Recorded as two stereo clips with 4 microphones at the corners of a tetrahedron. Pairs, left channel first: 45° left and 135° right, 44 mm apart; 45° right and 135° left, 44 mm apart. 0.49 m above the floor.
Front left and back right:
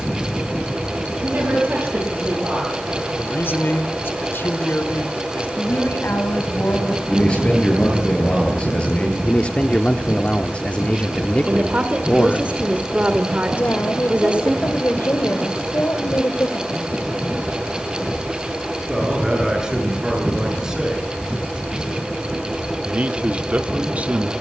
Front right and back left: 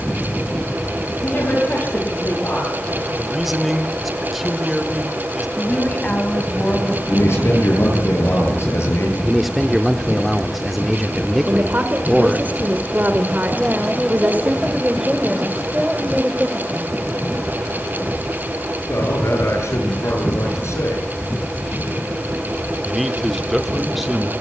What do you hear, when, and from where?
1.2 s a woman speaking: 90° right, 9.5 m
3.2 s a man speaking: 45° left, 1.7 m
5.6 s a woman speaking: 20° left, 4 m
7.0 s a man speaking: 20° right, 9 m
9.2 s a man speaking: 50° left, 1.2 m
11.4 s a woman speaking: 175° left, 2 m
13.6 s a woman speaking: 60° left, 1.6 m
18.9 s a man speaking: 60° right, 8 m
22.9 s a man speaking: 140° right, 1.3 m